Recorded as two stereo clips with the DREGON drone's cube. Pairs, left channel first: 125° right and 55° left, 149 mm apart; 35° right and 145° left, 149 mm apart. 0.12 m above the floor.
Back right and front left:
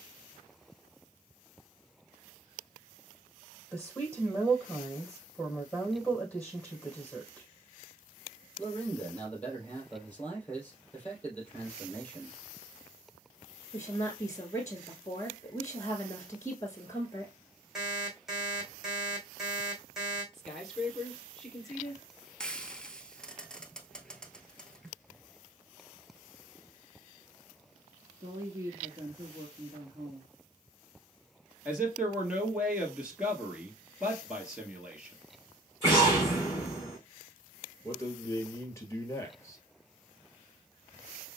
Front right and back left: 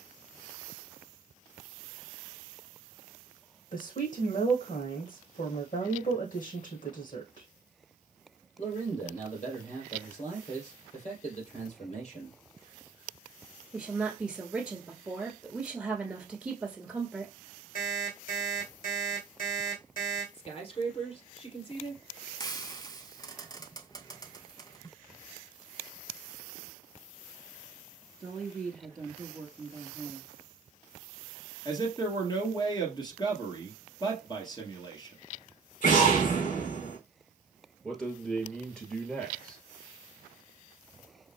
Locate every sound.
3.7 s a woman speaking: 45° right, 3.5 m
8.6 s a man speaking: 45° right, 2.5 m
13.7 s a woman speaking: 140° right, 1.1 m
17.8 s an alarm clock: 30° right, 1.8 m
20.3 s a man speaking: 35° right, 1.9 m
22.4 s frying: 45° right, 0.6 m
28.2 s a woman speaking: 45° left, 1.1 m
31.6 s a man speaking: 20° right, 1.2 m
35.8 s an explosion: 50° right, 4 m
37.8 s a man speaking: 110° right, 1.2 m